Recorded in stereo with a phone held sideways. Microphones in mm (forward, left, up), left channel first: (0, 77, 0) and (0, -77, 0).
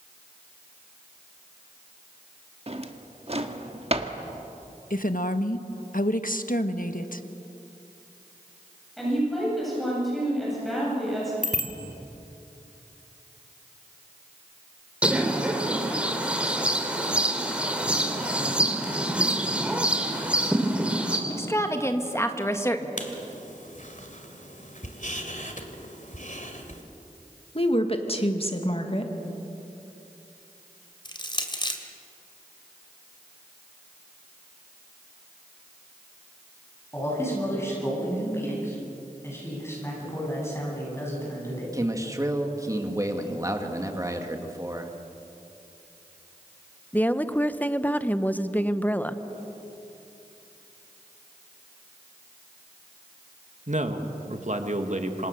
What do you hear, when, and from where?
2.7 s a drawer: 40° right (ahead or behind), 1.6 m
4.9 s a woman speaking: 65° left (ahead or behind), 1.3 m
9.0 s a woman speaking: centre (ahead or behind), 9 m
11.4 s a bicycle bell: 55° right (ahead or behind), 2.5 m
15.0 s a bird: 10° right (ahead or behind), 3 m
21.3 s a woman speaking: 15° left (ahead or behind), 1.6 m
23.0 s writing: 55° left (ahead or behind), 2.5 m
27.6 s a woman speaking: 40° left (ahead or behind), 1.9 m
31.1 s crushing: 30° left (ahead or behind), 2 m
36.9 s a man speaking: 15° left (ahead or behind), 9.5 m
41.7 s a man speaking: 20° right (ahead or behind), 2.5 m
46.9 s a woman speaking: 10° left (ahead or behind), 0.9 m
53.7 s a man speaking: 50° right (ahead or behind), 1.8 m